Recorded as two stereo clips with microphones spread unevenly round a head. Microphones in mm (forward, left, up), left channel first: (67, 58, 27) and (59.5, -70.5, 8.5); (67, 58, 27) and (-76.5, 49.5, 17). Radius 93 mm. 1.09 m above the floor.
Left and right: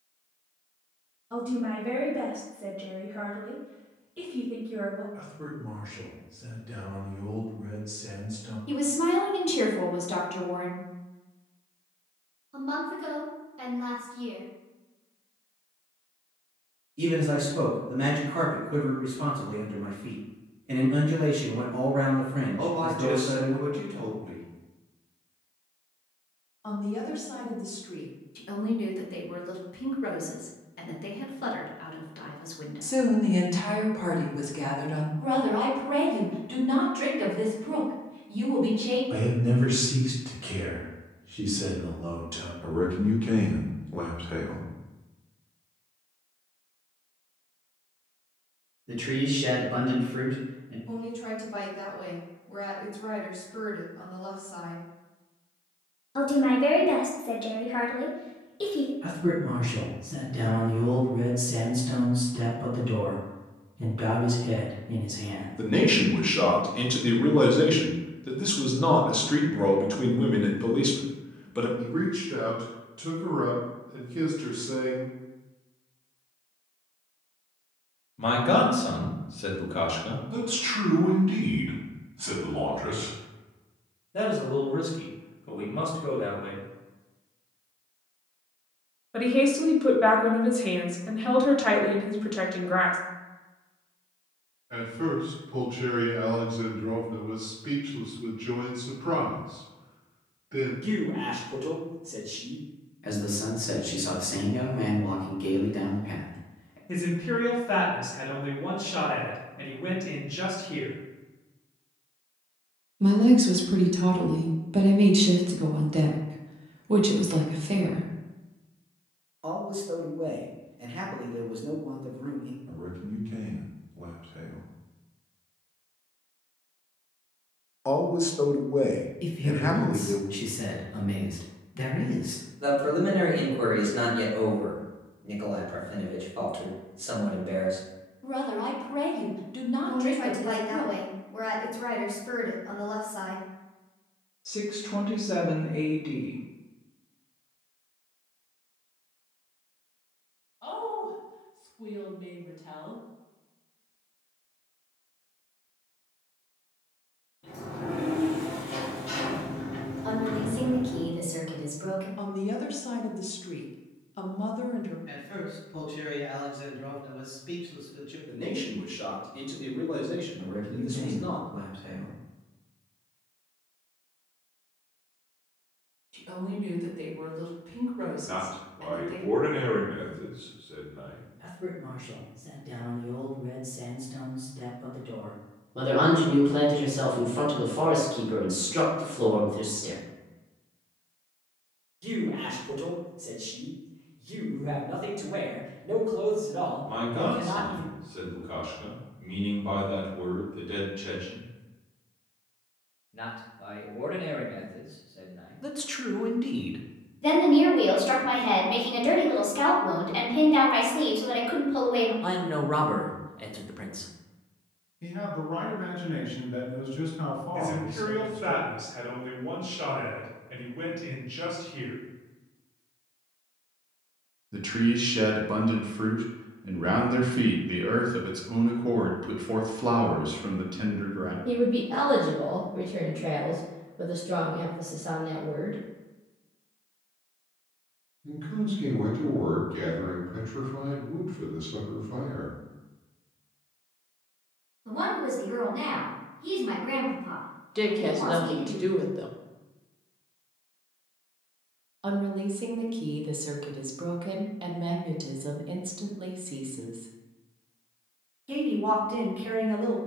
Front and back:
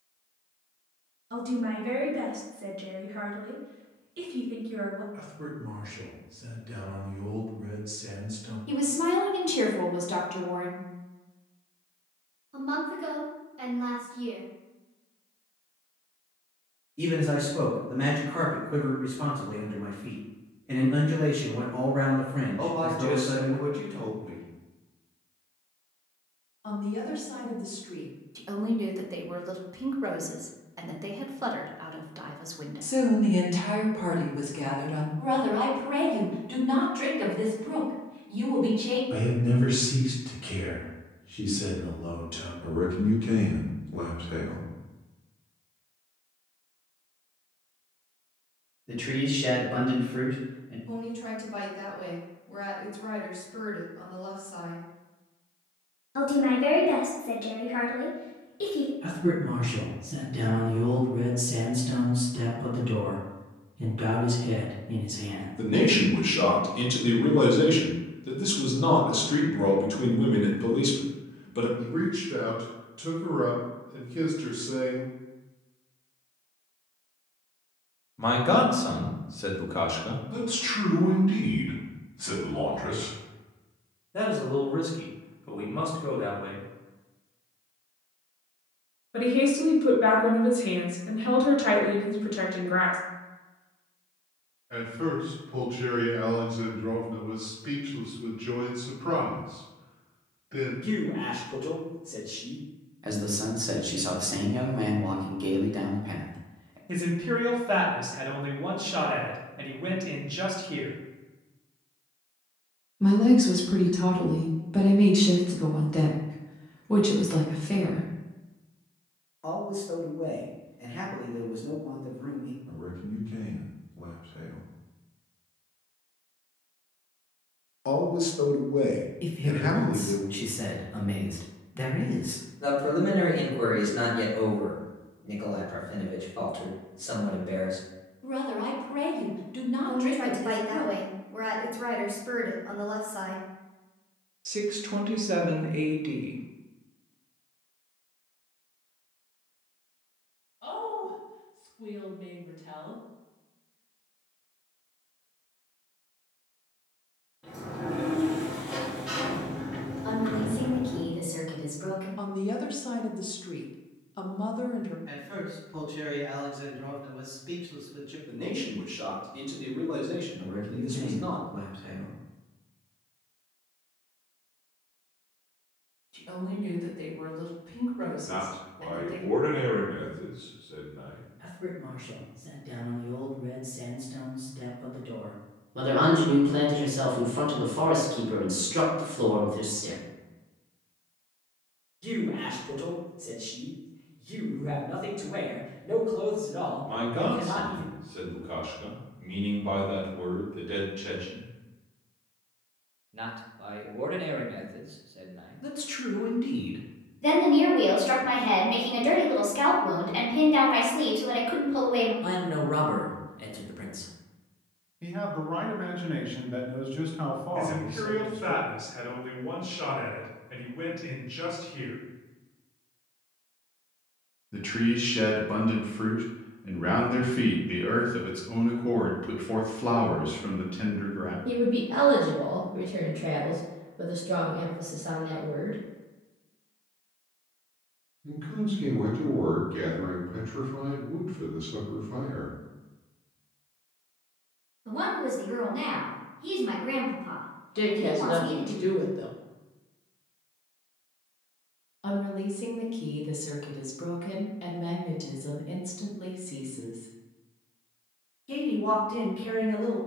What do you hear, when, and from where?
1.3 s a woman speaking: 175° right, 0.9 m
5.1 s a man speaking: 160° right, 0.9 m
8.7 s a woman speaking: 45° left, 0.9 m
12.5 s a woman speaking: 130° right, 1.0 m
17.0 s a man speaking: 100° right, 1.5 m
22.6 s a man speaking: 70° right, 1.5 m
26.6 s a woman speaking: 20° left, 1.2 m
28.4 s a woman speaking: 115° left, 0.5 m
32.8 s a woman speaking: 20° left, 0.8 m
35.2 s a woman speaking: 125° right, 1.2 m
39.1 s a man speaking: 40° right, 1.1 m
42.6 s a man speaking: 5° left, 0.9 m
48.9 s a man speaking: 85° right, 1.3 m
50.9 s a woman speaking: 30° left, 1.4 m
56.1 s a woman speaking: 30° left, 0.6 m
59.0 s a man speaking: 135° right, 1.9 m
65.6 s a man speaking: straight ahead, 0.7 m
71.8 s a man speaking: 125° right, 0.5 m
78.2 s a man speaking: 70° left, 0.6 m
80.3 s a man speaking: 55° right, 1.4 m
84.1 s a man speaking: 80° left, 0.8 m
89.1 s a woman speaking: straight ahead, 1.0 m
94.7 s a man speaking: 125° right, 1.5 m
100.8 s a man speaking: 60° right, 1.4 m
103.0 s a man speaking: 120° left, 0.8 m
106.9 s a man speaking: 150° left, 0.7 m
113.0 s a woman speaking: 85° right, 0.5 m
119.4 s a man speaking: 70° right, 0.7 m
122.7 s a man speaking: 65° right, 0.9 m
127.8 s a man speaking: 10° left, 0.5 m
129.2 s a man speaking: 80° left, 0.8 m
132.6 s a man speaking: 65° right, 1.2 m
138.2 s a woman speaking: 25° left, 0.8 m
139.9 s a woman speaking: 130° left, 0.7 m
144.4 s a woman speaking: 160° left, 0.6 m
150.6 s a woman speaking: 25° left, 1.4 m
157.4 s a sliding door: 105° left, 0.8 m
160.0 s a woman speaking: 65° right, 1.3 m
162.2 s a woman speaking: 55° left, 0.5 m
165.1 s a man speaking: 120° left, 1.4 m
168.3 s a man speaking: 135° left, 0.8 m
170.4 s a man speaking: 135° right, 1.5 m
176.1 s a woman speaking: 65° right, 1.3 m
178.2 s a man speaking: 15° right, 0.8 m
181.4 s a man speaking: 155° right, 0.9 m
185.8 s a woman speaking: 155° right, 0.9 m
192.0 s a man speaking: 80° right, 1.4 m
196.8 s a man speaking: 135° right, 1.1 m
203.1 s a man speaking: 140° left, 0.6 m
205.6 s a man speaking: 5° right, 0.7 m
207.2 s a woman speaking: 40° left, 1.3 m
212.2 s a man speaking: straight ahead, 0.5 m
215.0 s a man speaking: 105° left, 0.8 m
217.5 s a man speaking: 90° right, 1.4 m
224.5 s a man speaking: 75° right, 0.6 m
231.4 s a woman speaking: 135° right, 0.5 m
238.2 s a man speaking: 130° right, 1.7 m
244.8 s a woman speaking: 140° right, 1.7 m
247.8 s a woman speaking: 5° right, 0.9 m
252.0 s a woman speaking: 50° right, 0.6 m
258.5 s a woman speaking: 25° right, 0.9 m